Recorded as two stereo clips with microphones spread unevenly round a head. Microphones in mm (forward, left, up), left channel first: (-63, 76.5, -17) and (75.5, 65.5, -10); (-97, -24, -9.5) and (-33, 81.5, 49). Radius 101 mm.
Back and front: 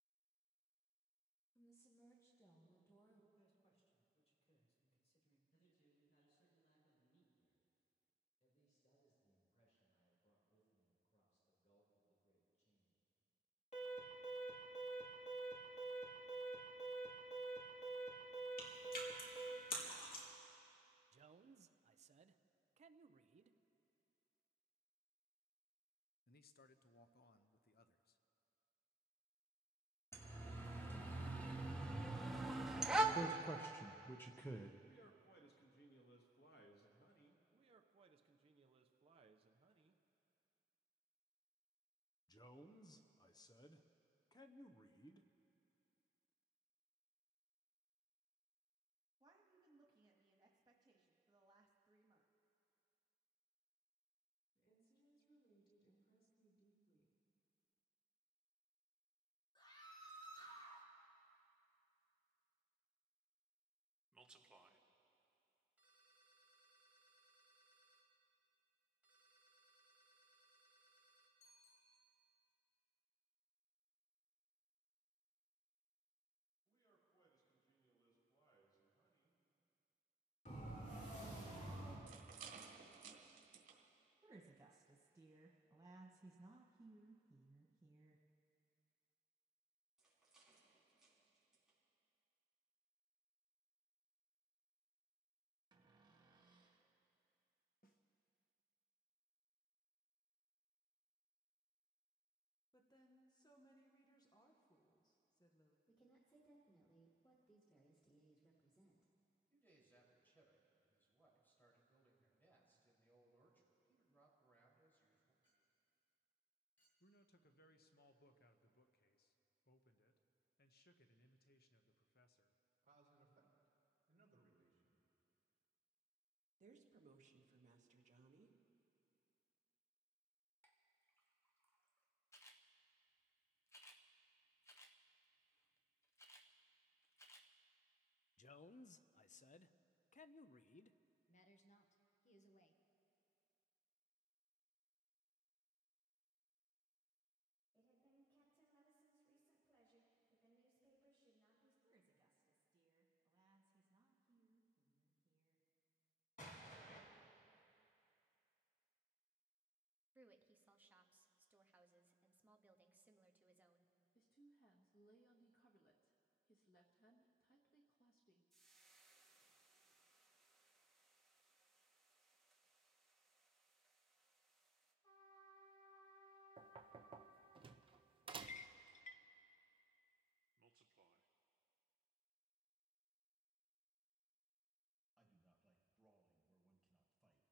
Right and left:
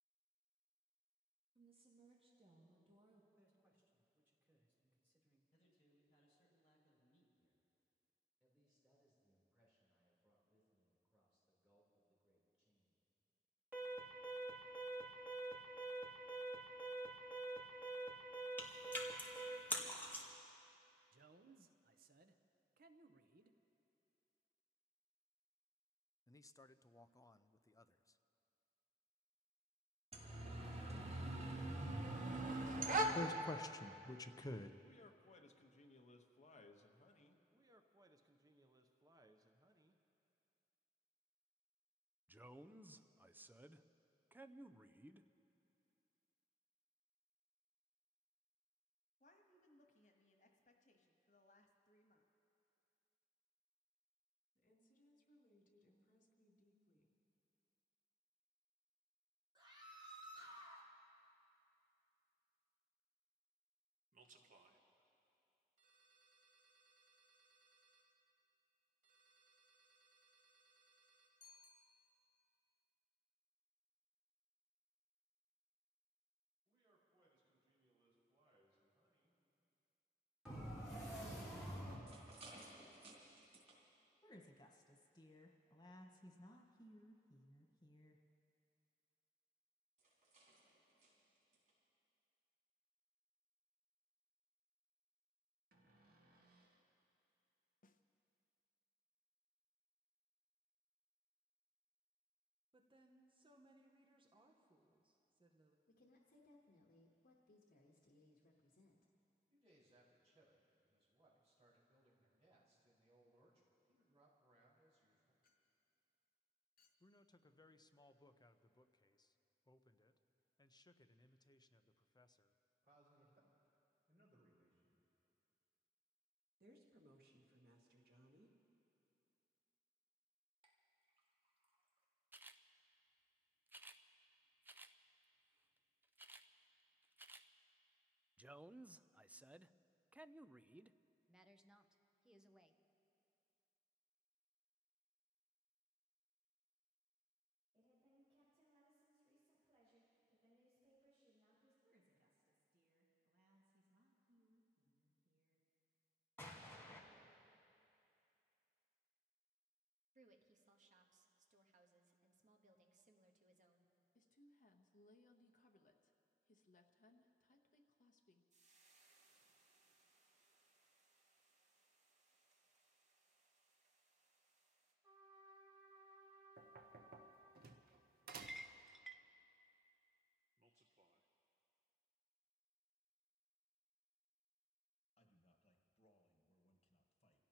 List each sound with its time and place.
1.6 s a woman speaking: 110° left, 2 m
3.4 s a man speaking: 135° left, 3.5 m
5.5 s a man speaking: 160° right, 7.5 m
8.4 s a man speaking: 145° left, 4 m
13.7 s an alarm: 140° left, 3 m
18.6 s chewing: 170° left, 2.5 m
21.1 s a man speaking: 25° left, 0.7 m
26.3 s a man speaking: 175° left, 0.6 m
30.1 s a siren: 110° left, 2.5 m; by 33.0 s 80° left, 1.5 m
33.1 s a man speaking: 110° right, 0.6 m
34.8 s a man speaking: 140° right, 1.2 m
37.5 s a man speaking: 25° right, 0.7 m
42.3 s a man speaking: 170° left, 0.6 m
49.2 s a woman speaking: 75° right, 1.1 m
54.5 s a woman speaking: 135° right, 3 m
59.5 s a scream: 120° left, 4 m
64.1 s a man speaking: 80° left, 1.6 m
65.8 s a ringtone: 75° left, 4.5 m
71.4 s a bicycle bell: 150° right, 5.5 m
76.7 s a man speaking: 115° left, 5.5 m
80.5 s a siren: 145° left, 3 m; by 82.0 s 155° left, 4.5 m
82.1 s a rattle: 5° left, 2.5 m
84.2 s a woman speaking: 80° right, 1.3 m
90.0 s a rattle: 80° left, 6 m
95.7 s a cupboard door: 55° left, 1.7 m
97.8 s a snare drum: 145° right, 0.8 m
102.7 s a woman speaking: 120° left, 1.2 m
105.9 s a woman speaking: 110° right, 1.2 m
109.5 s a man speaking: 100° left, 5 m
115.4 s a clink: 130° right, 2.5 m
117.0 s a man speaking: 175° right, 0.8 m
122.8 s a man speaking: 25° left, 4.5 m
126.6 s a woman speaking: 30° left, 1.6 m
130.6 s a clink: 100° left, 2.5 m
132.3 s a camera shutter: straight behind, 0.6 m
138.4 s a man speaking: 150° left, 0.5 m
141.3 s a woman speaking: 160° left, 1.0 m
147.7 s a woman speaking: 100° left, 5 m
151.8 s a woman speaking: 55° left, 2 m
156.4 s an explosion: 155° left, 3 m
160.2 s a woman speaking: 75° left, 1.3 m
164.2 s a woman speaking: 135° right, 1.0 m
168.5 s frying: 90° left, 2 m
175.0 s a trumpet: 115° left, 3 m
176.6 s knocking: 50° left, 0.7 m
178.3 s a clink: 140° left, 0.6 m
180.6 s a man speaking: 5° right, 0.6 m
185.2 s a man speaking: 95° right, 1.2 m